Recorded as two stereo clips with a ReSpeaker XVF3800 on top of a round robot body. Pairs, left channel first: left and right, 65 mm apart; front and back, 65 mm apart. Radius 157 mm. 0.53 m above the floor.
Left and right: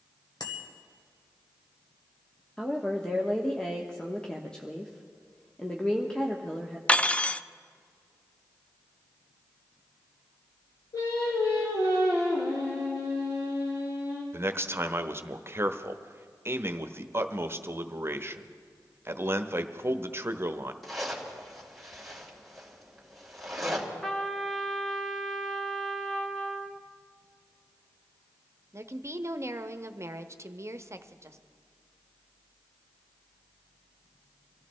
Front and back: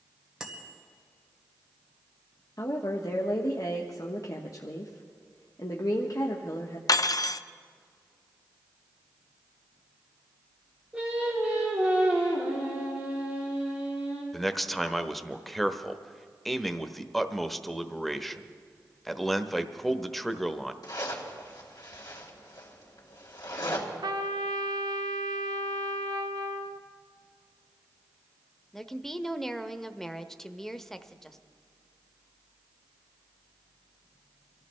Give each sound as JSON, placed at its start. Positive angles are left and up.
{"t": 0.4, "sound": "a bicycle bell", "azimuth_deg": 95, "distance_m": 2.0}
{"t": 2.6, "sound": "a woman speaking", "azimuth_deg": 15, "distance_m": 1.3}
{"t": 6.9, "sound": "cutlery clinking", "azimuth_deg": 20, "distance_m": 0.6}
{"t": 10.9, "sound": "singing", "azimuth_deg": 100, "distance_m": 5.5}
{"t": 14.3, "sound": "a man speaking", "azimuth_deg": -85, "distance_m": 1.1}
{"t": 20.8, "sound": "a zipper", "azimuth_deg": 0, "distance_m": 3.0}
{"t": 24.0, "sound": "a trumpet", "azimuth_deg": 175, "distance_m": 0.5}
{"t": 28.7, "sound": "a woman speaking", "azimuth_deg": -80, "distance_m": 1.0}